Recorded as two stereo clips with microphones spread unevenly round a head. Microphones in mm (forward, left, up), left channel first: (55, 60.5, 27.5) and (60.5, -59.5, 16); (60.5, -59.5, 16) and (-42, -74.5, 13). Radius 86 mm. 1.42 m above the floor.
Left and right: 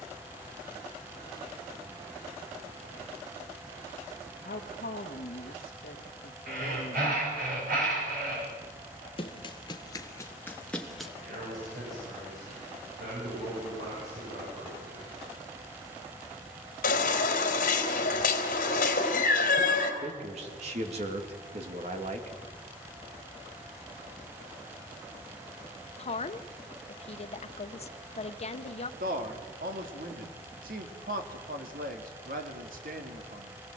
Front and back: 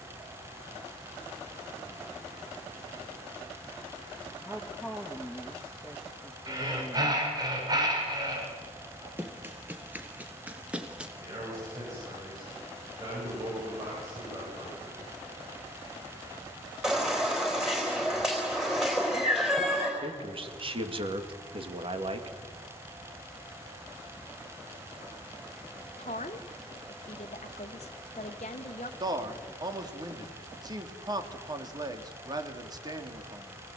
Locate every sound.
4.5 s a woman speaking: 105° left, 1.9 m
6.5 s breathing: 125° right, 6 m
9.2 s running footsteps: 115° left, 1.9 m; by 11.1 s 155° left, 1.3 m
11.2 s a man speaking: 115° right, 10 m
16.8 s a baby crying: 100° left, 3.5 m
20.0 s a man speaking: 140° right, 2.5 m
26.0 s a woman speaking: 55° left, 1.0 m
29.0 s a man speaking: 120° right, 2.5 m